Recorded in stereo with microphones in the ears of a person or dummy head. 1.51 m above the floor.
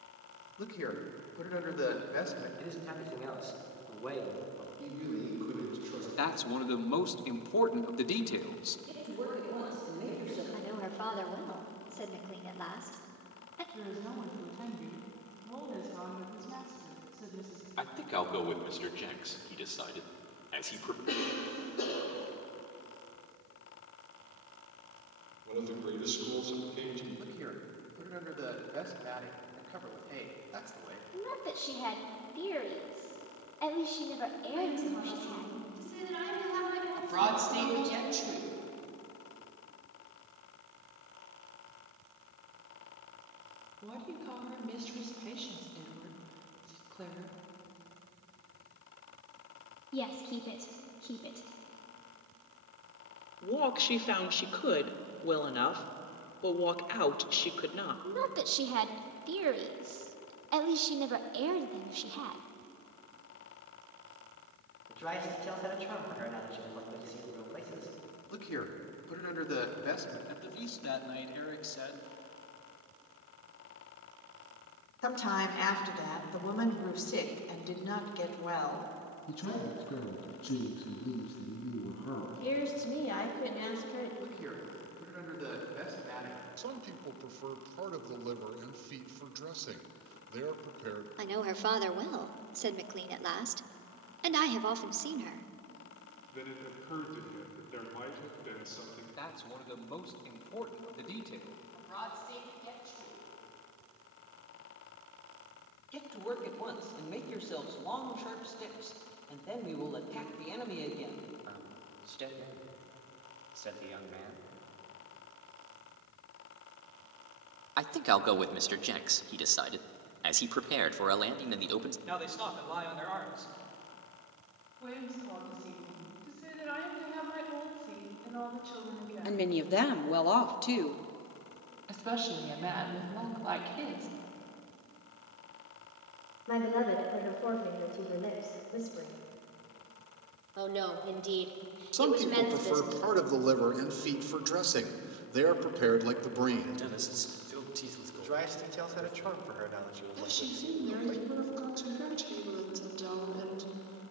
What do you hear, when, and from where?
0.6 s a man speaking: 60° left (ahead or behind), 1.5 m
2.6 s a man speaking: 10° left (ahead or behind), 2.5 m
4.8 s a man speaking: 45° right (ahead or behind), 4.5 m
6.2 s a man speaking: 75° left (ahead or behind), 0.7 m
8.9 s a woman speaking: 45° right (ahead or behind), 4.5 m
10.5 s a woman speaking: 15° left (ahead or behind), 1.0 m
13.7 s a woman speaking: 5° right (ahead or behind), 2 m
17.8 s a man speaking: 30° left (ahead or behind), 1.2 m
21.1 s a cough: 75° left (ahead or behind), 5 m
25.4 s a man speaking: 70° right (ahead or behind), 6 m
27.2 s a man speaking: 20° right (ahead or behind), 2 m
31.1 s a woman speaking: 15° left (ahead or behind), 1.0 m
34.5 s a woman speaking: 75° right (ahead or behind), 5.5 m
37.0 s a woman speaking: 55° right (ahead or behind), 2 m
43.8 s a woman speaking: centre (ahead or behind), 4.5 m
49.9 s a woman speaking: 20° left (ahead or behind), 0.6 m
53.4 s a woman speaking: 45° left (ahead or behind), 0.8 m
58.0 s a woman speaking: 70° right (ahead or behind), 0.9 m
64.9 s a man speaking: 10° left (ahead or behind), 5.5 m
68.3 s a man speaking: 80° left, 1.5 m
70.3 s a man speaking: 80° left, 1.4 m
75.0 s a woman speaking: 65° left (ahead or behind), 1.5 m
79.3 s a man speaking: 75° left (ahead or behind), 3 m
82.4 s a woman speaking: 50° left (ahead or behind), 1.9 m
84.2 s a man speaking: 5° right (ahead or behind), 4.5 m
86.6 s a man speaking: 60° right (ahead or behind), 1.0 m
91.2 s a woman speaking: 55° right (ahead or behind), 0.7 m
96.3 s a man speaking: 45° left (ahead or behind), 3 m
99.2 s a man speaking: 20° left (ahead or behind), 1.3 m
101.7 s a woman speaking: 20° left (ahead or behind), 5.5 m
105.9 s a woman speaking: 10° left (ahead or behind), 2.5 m
111.5 s a man speaking: 50° right (ahead or behind), 1.8 m
117.8 s a man speaking: 85° right, 0.6 m
122.1 s a man speaking: 5° right (ahead or behind), 1.9 m
124.8 s a woman speaking: 5° left (ahead or behind), 6.5 m
129.2 s a woman speaking: 50° left (ahead or behind), 0.5 m
131.9 s a woman speaking: 20° right (ahead or behind), 2.5 m
136.5 s a woman speaking: 70° left (ahead or behind), 1.2 m
140.6 s a woman speaking: 70° right (ahead or behind), 1.1 m
141.9 s a man speaking: 80° right, 1.1 m
146.6 s a man speaking: 70° right (ahead or behind), 1.2 m
148.1 s a man speaking: 70° right (ahead or behind), 1.5 m
150.2 s a woman speaking: 70° right (ahead or behind), 3.5 m